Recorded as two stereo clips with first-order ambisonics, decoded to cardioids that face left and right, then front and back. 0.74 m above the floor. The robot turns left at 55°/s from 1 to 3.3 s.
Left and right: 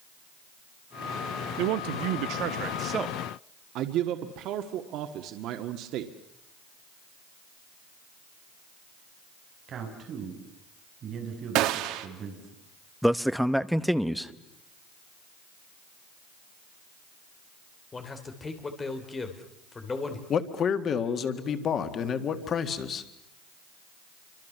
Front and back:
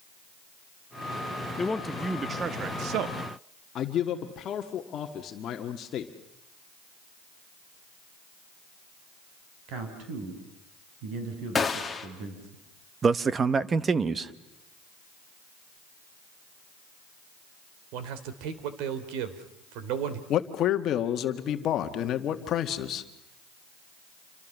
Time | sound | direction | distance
1.6 | a man speaking | 70° right | 0.9 m
3.8 | a man speaking | 55° right | 1.3 m
9.7 | a man speaking | 150° right | 5 m
11.6 | a gunshot | 75° right | 1.4 m
13.0 | a man speaking | straight behind | 0.6 m
17.9 | a man speaking | 165° left | 3 m
20.3 | a man speaking | 40° left | 1.6 m